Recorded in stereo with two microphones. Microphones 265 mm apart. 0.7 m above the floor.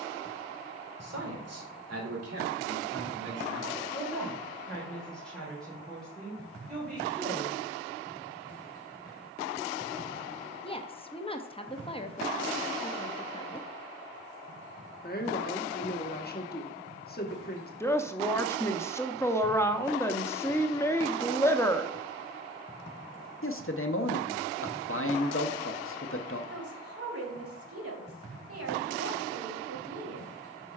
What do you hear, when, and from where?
1.0 s a man speaking: 70° right (ahead or behind), 2.5 m; by 3.8 s 40° right (ahead or behind), 1.5 m
3.9 s a woman speaking: 5° left (ahead or behind), 1.9 m
10.6 s a woman speaking: 20° left (ahead or behind), 0.5 m
15.0 s a woman speaking: 35° left (ahead or behind), 1.0 m
17.8 s a woman speaking: 10° left (ahead or behind), 0.5 m
23.4 s a man speaking: 55° left (ahead or behind), 0.7 m
26.5 s a woman speaking: 60° right (ahead or behind), 1.8 m